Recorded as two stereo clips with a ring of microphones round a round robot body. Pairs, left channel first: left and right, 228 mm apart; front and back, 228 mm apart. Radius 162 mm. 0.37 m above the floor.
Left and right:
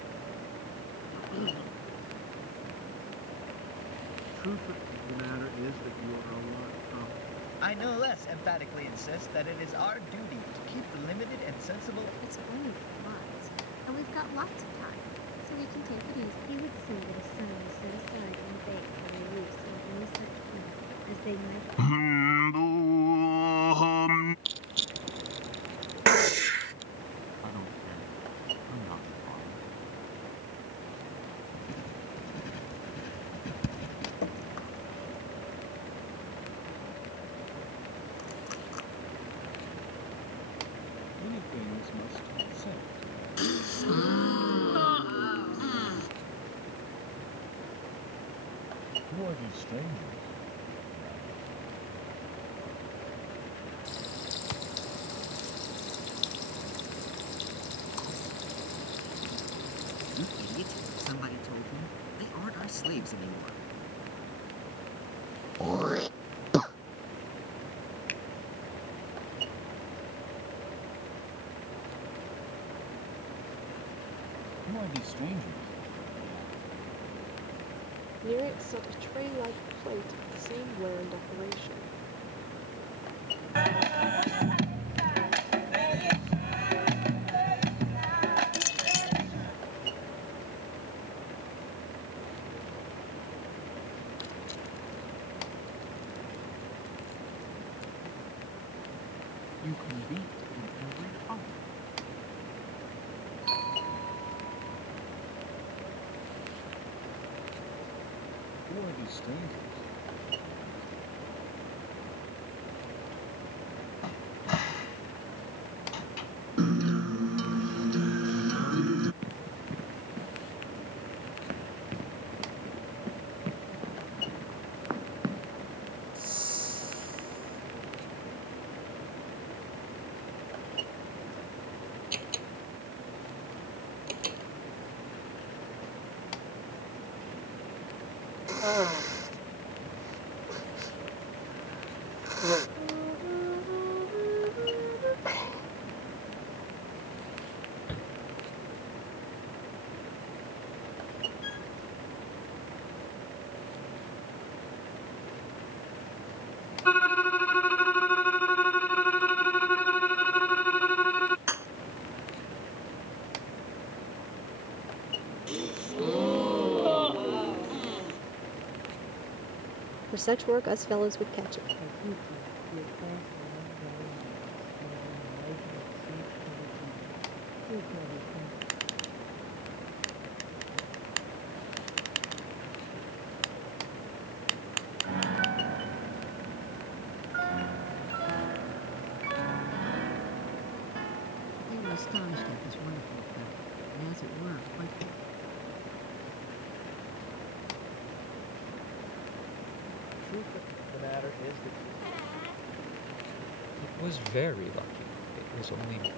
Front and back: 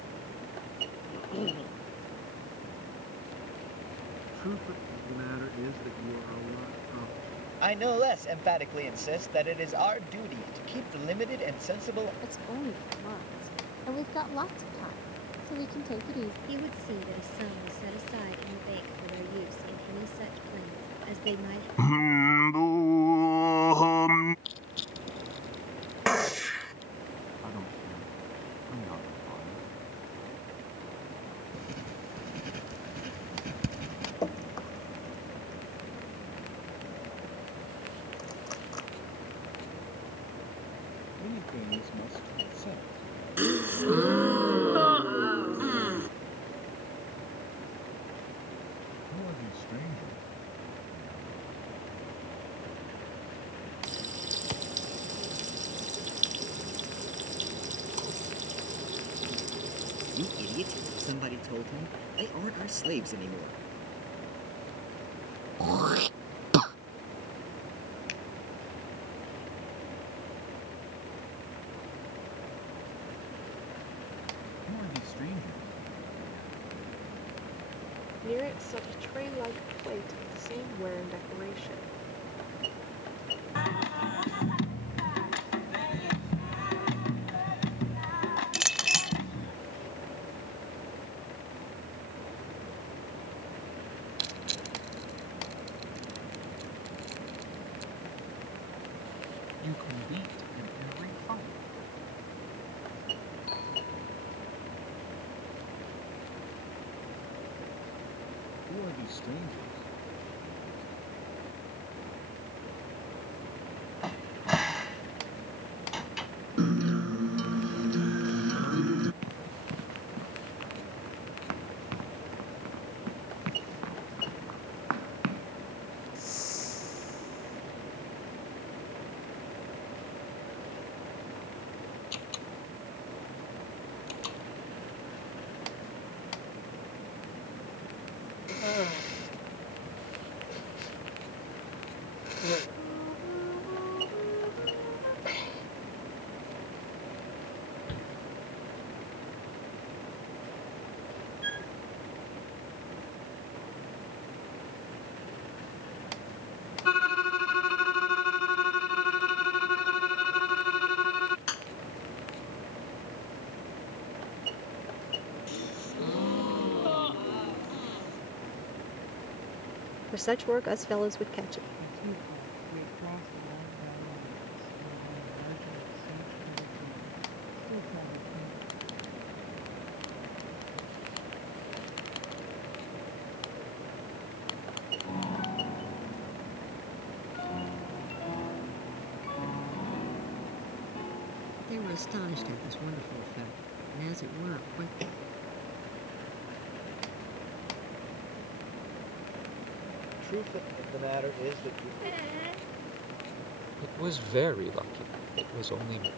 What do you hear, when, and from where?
1.1 s a cough: 65° left
4.2 s a man speaking: 135° right
7.6 s a man speaking: 130° left
12.2 s a woman speaking: 70° left
16.5 s a woman speaking: 150° left
21.8 s singing: 80° left
24.4 s crushing: 55° right
26.1 s a gunshot: 90° right
27.4 s a man speaking: 90° right
31.5 s writing: 135° left
34.2 s dripping: 75° left
41.2 s a man speaking: 50° left
43.4 s a gasp: 100° left
49.1 s a man speaking: 35° right
53.9 s a running tap: 125° left
60.1 s a man speaking: 125° left
65.6 s throat clearing: straight behind
68.1 s a finger snap: 10° left
74.7 s a man speaking: 25° right
78.2 s a woman speaking: 90° right
83.5 s singing: 45° right
88.5 s a clink: 95° left
94.2 s crushing: 170° left
99.6 s a woman speaking: straight behind
103.4 s a bell: 65° right
108.7 s a man speaking: 45° left
114.0 s a cupboard door: 90° left
116.6 s a guitar: 135° right
119.2 s running footsteps: 150° right; by 125.5 s 170° right
126.2 s a whoosh: 20° right
132.1 s a door slam: 40° right
138.5 s a cough: 20° right
142.8 s a flute: 50° right
145.2 s breathing: 20° left
147.9 s a shout: 10° left
151.4 s a violin: 140° left
156.8 s a violin: 10° left
161.5 s a pop: 10° right
165.5 s a gasp: 5° right
170.1 s a woman speaking: 95° right
171.8 s a woman speaking: 160° right
178.6 s tapping: 75° right
185.0 s a piano: 70° right
191.6 s a woman speaking: 140° left
195.0 s a microwave: 125° left
200.1 s a man speaking: 135° left
202.0 s a squeak: 125° left
203.8 s a man speaking: 125° left